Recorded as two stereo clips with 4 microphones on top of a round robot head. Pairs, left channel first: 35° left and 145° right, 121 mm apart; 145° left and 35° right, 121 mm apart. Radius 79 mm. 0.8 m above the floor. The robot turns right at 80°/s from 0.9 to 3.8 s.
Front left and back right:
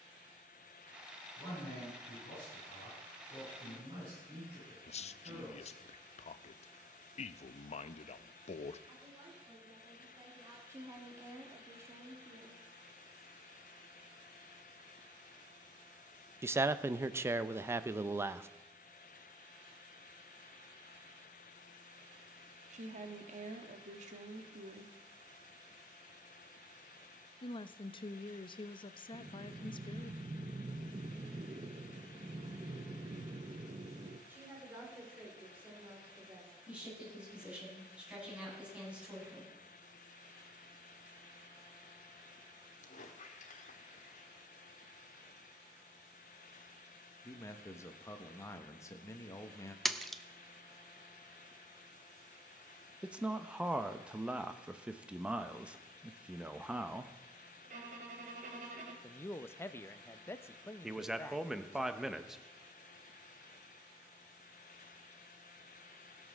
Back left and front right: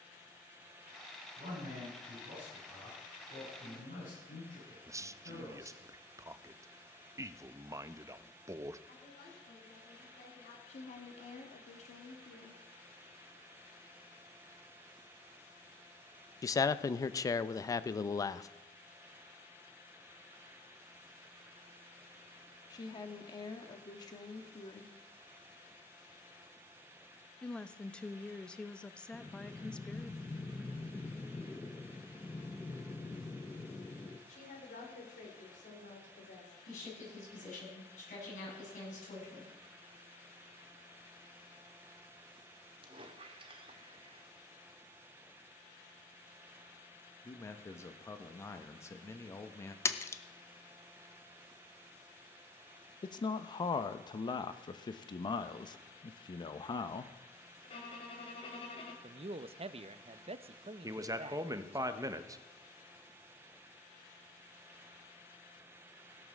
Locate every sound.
1.4 s a man speaking: 55° right, 8.5 m; by 5.9 s 140° left, 8.5 m
4.9 s a man speaking: 30° left, 0.6 m
8.9 s a woman speaking: 145° left, 8 m
10.7 s a woman speaking: 145° left, 2 m
16.4 s a man speaking: 165° left, 0.6 m
22.7 s a woman speaking: 160° right, 1.3 m
27.4 s a woman speaking: 65° left, 0.6 m
29.1 s breathing: 140° right, 1.1 m
34.3 s a woman speaking: 140° left, 3.5 m
36.7 s a woman speaking: 130° left, 7.5 m
42.8 s a squeak: 15° left, 1.1 m
47.2 s a man speaking: 90° left, 1.2 m
49.9 s a splash: 120° left, 0.9 m
53.0 s a man speaking: 135° left, 0.9 m
57.6 s a violin: 170° right, 2.0 m
59.0 s a man speaking: 30° right, 0.5 m
60.8 s a man speaking: 65° right, 0.9 m